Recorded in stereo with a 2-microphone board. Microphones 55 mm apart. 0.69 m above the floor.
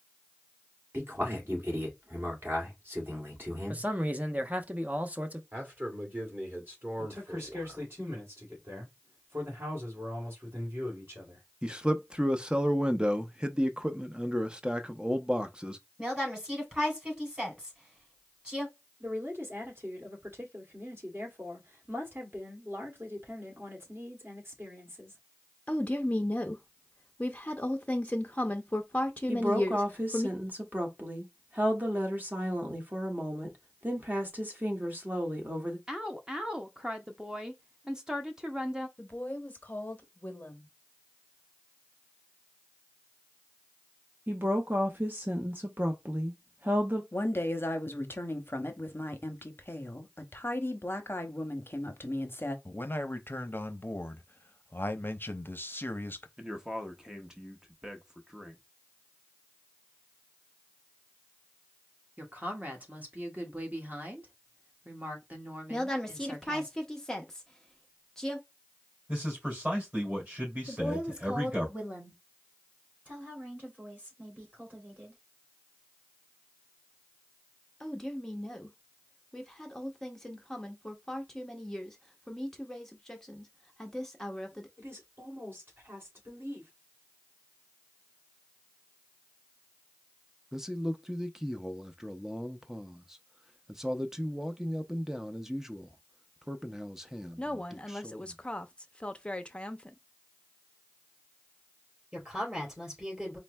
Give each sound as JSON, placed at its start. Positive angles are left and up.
{"t": 0.9, "sound": "a man speaking", "side_deg": -40, "distance_m": 1.7}
{"t": 3.7, "sound": "a man speaking", "side_deg": -30, "distance_m": 0.6}
{"t": 5.5, "sound": "a man speaking", "side_deg": -40, "distance_m": 1.7}
{"t": 7.0, "sound": "a man speaking", "side_deg": -40, "distance_m": 2.0}
{"t": 11.6, "sound": "a man speaking", "side_deg": -20, "distance_m": 0.5}
{"t": 16.0, "sound": "a woman speaking", "side_deg": -25, "distance_m": 3.0}
{"t": 19.0, "sound": "a woman speaking", "side_deg": -45, "distance_m": 1.6}
{"t": 25.7, "sound": "a woman speaking", "side_deg": 25, "distance_m": 0.5}
{"t": 29.3, "sound": "a woman speaking", "side_deg": -35, "distance_m": 1.2}
{"t": 35.9, "sound": "a woman speaking", "side_deg": -15, "distance_m": 0.6}
{"t": 39.0, "sound": "a woman speaking", "side_deg": 30, "distance_m": 1.0}
{"t": 44.3, "sound": "a woman speaking", "side_deg": -35, "distance_m": 0.6}
{"t": 47.1, "sound": "a woman speaking", "side_deg": 45, "distance_m": 0.8}
{"t": 52.6, "sound": "a man speaking", "side_deg": 40, "distance_m": 0.6}
{"t": 56.4, "sound": "a man speaking", "side_deg": -10, "distance_m": 0.8}
{"t": 62.2, "sound": "a woman speaking", "side_deg": -30, "distance_m": 1.2}
{"t": 65.7, "sound": "a woman speaking", "side_deg": 10, "distance_m": 0.6}
{"t": 69.1, "sound": "a man speaking", "side_deg": -30, "distance_m": 2.5}
{"t": 70.7, "sound": "a woman speaking", "side_deg": -20, "distance_m": 1.5}
{"t": 73.0, "sound": "a woman speaking", "side_deg": -30, "distance_m": 2.5}
{"t": 77.8, "sound": "a woman speaking", "side_deg": 10, "distance_m": 0.8}
{"t": 84.8, "sound": "a woman speaking", "side_deg": -40, "distance_m": 2.0}
{"t": 90.5, "sound": "a man speaking", "side_deg": -10, "distance_m": 0.5}
{"t": 97.4, "sound": "a woman speaking", "side_deg": 20, "distance_m": 0.5}
{"t": 102.1, "sound": "a woman speaking", "side_deg": -15, "distance_m": 3.0}